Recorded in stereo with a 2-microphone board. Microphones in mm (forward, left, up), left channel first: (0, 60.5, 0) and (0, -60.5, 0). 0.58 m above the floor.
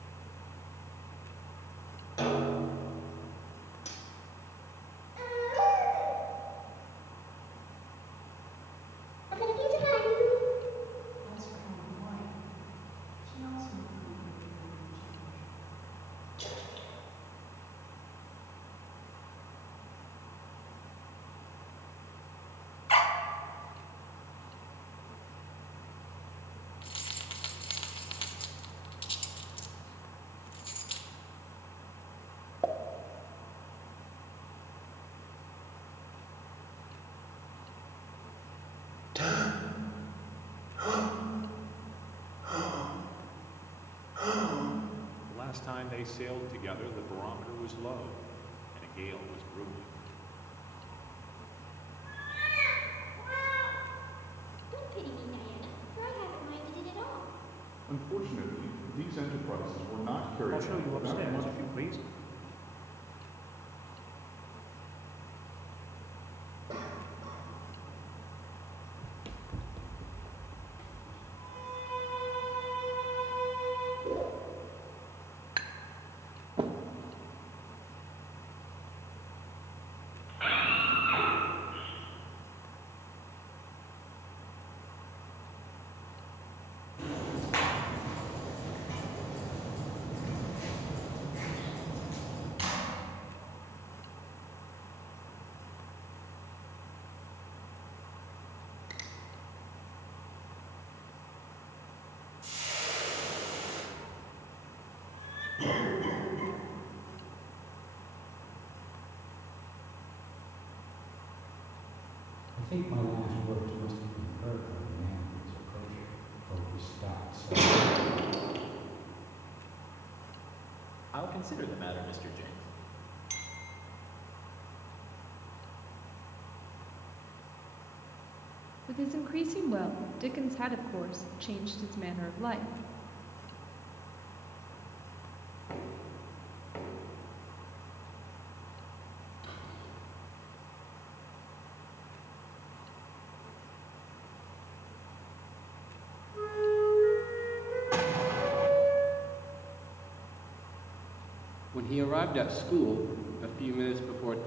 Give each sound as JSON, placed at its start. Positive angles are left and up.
{"t": 2.2, "sound": "a snare drum", "side_deg": 30, "distance_m": 3.5}
{"t": 3.9, "sound": "a dropped coin", "side_deg": 70, "distance_m": 2.0}
{"t": 5.2, "sound": "a baby crying", "side_deg": -75, "distance_m": 2.5}
{"t": 9.3, "sound": "singing", "side_deg": 55, "distance_m": 1.0}
{"t": 11.2, "sound": "a woman speaking", "side_deg": -25, "distance_m": 4.5}
{"t": 16.4, "sound": "a splash", "side_deg": 65, "distance_m": 2.5}
{"t": 22.9, "sound": "a dog barking", "side_deg": 55, "distance_m": 0.7}
{"t": 26.8, "sound": "keys jangling", "side_deg": 45, "distance_m": 0.7}
{"t": 32.6, "sound": "a pop", "side_deg": -10, "distance_m": 0.7}
{"t": 39.1, "sound": "a gasp", "side_deg": -35, "distance_m": 1.3}
{"t": 45.3, "sound": "a man speaking", "side_deg": 5, "distance_m": 0.9}
{"t": 50.8, "sound": "a cat meowing", "side_deg": -15, "distance_m": 5.0}
{"t": 54.7, "sound": "a woman speaking", "side_deg": 45, "distance_m": 1.6}
{"t": 57.9, "sound": "a man speaking", "side_deg": -5, "distance_m": 1.1}
{"t": 60.5, "sound": "a man speaking", "side_deg": -25, "distance_m": 0.7}
{"t": 66.7, "sound": "a cough", "side_deg": -60, "distance_m": 2.0}
{"t": 69.0, "sound": "running footsteps", "side_deg": -50, "distance_m": 0.8}
{"t": 71.4, "sound": "a violin", "side_deg": 50, "distance_m": 3.5}
{"t": 74.0, "sound": "a whoosh", "side_deg": -80, "distance_m": 3.5}
{"t": 75.6, "sound": "tapping", "side_deg": -45, "distance_m": 0.7}
{"t": 80.3, "sound": "a scream", "side_deg": 0, "distance_m": 4.0}
{"t": 87.0, "sound": "ticking", "side_deg": 20, "distance_m": 4.5}
{"t": 92.6, "sound": "a clap", "side_deg": -50, "distance_m": 4.0}
{"t": 98.9, "sound": "a finger snap", "side_deg": -55, "distance_m": 1.3}
{"t": 102.4, "sound": "frying", "side_deg": -60, "distance_m": 2.5}
{"t": 103.9, "sound": "a cat meowing", "side_deg": -75, "distance_m": 1.5}
{"t": 105.6, "sound": "a cough", "side_deg": 80, "distance_m": 4.0}
{"t": 112.6, "sound": "a man speaking", "side_deg": -55, "distance_m": 2.0}
{"t": 117.5, "sound": "a gunshot", "side_deg": -70, "distance_m": 1.5}
{"t": 121.1, "sound": "a man speaking", "side_deg": 20, "distance_m": 0.8}
{"t": 123.3, "sound": "a clink", "side_deg": 75, "distance_m": 1.3}
{"t": 128.9, "sound": "a woman speaking", "side_deg": -10, "distance_m": 0.7}
{"t": 135.7, "sound": "knocking", "side_deg": 15, "distance_m": 1.6}
{"t": 139.4, "sound": "whispering", "side_deg": 50, "distance_m": 2.5}
{"t": 146.3, "sound": "a flute", "side_deg": 0, "distance_m": 2.5}
{"t": 147.9, "sound": "an explosion", "side_deg": -20, "distance_m": 0.8}
{"t": 151.7, "sound": "a man speaking", "side_deg": 10, "distance_m": 0.8}